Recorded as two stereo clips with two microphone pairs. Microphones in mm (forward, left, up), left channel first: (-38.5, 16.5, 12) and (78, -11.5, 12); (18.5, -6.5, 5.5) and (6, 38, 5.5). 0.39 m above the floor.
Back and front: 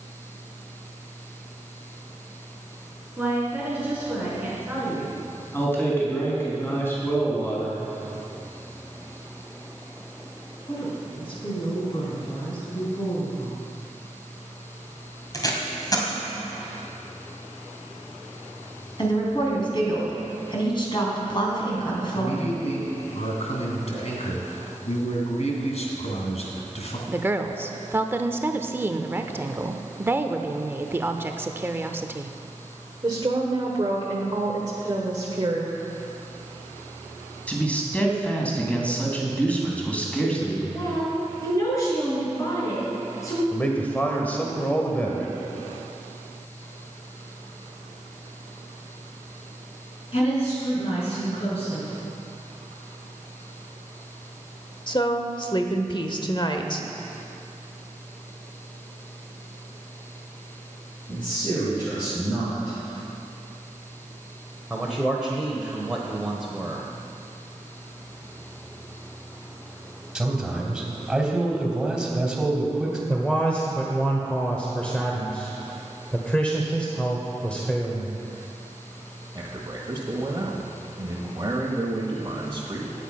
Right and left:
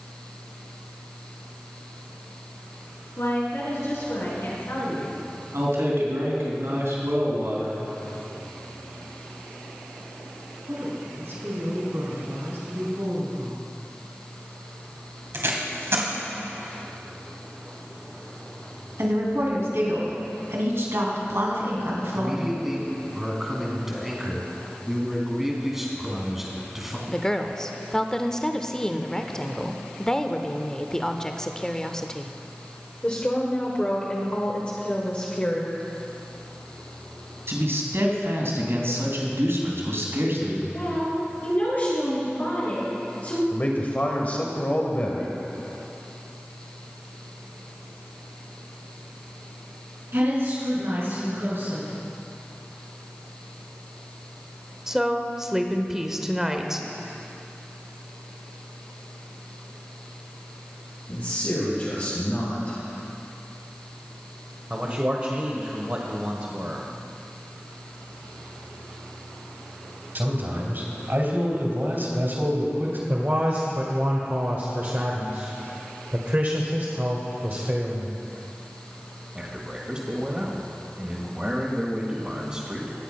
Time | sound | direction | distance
3.2 | a woman speaking | 90° right | 5 m
5.5 | a man speaking | 95° left | 3.5 m
10.7 | a woman speaking | 125° left | 4.5 m
15.3 | tape being pulled | 110° left | 2.5 m
19.0 | a woman speaking | 120° left | 3.5 m
22.1 | a man speaking | 170° right | 2.5 m
27.1 | a woman speaking | 25° right | 0.8 m
33.0 | a woman speaking | 35° right | 1.5 m
37.5 | a man speaking | 90° left | 3 m
40.7 | a woman speaking | 130° right | 6 m
43.5 | a man speaking | 120° right | 1.8 m
50.1 | a woman speaking | 130° left | 5.5 m
54.9 | a woman speaking | straight behind | 1.0 m
61.1 | a man speaking | 115° right | 6 m
64.7 | a man speaking | 70° left | 1.4 m
70.2 | a man speaking | 70° left | 3 m
73.1 | a man speaking | 90° left | 1.4 m
79.3 | a man speaking | 45° left | 1.6 m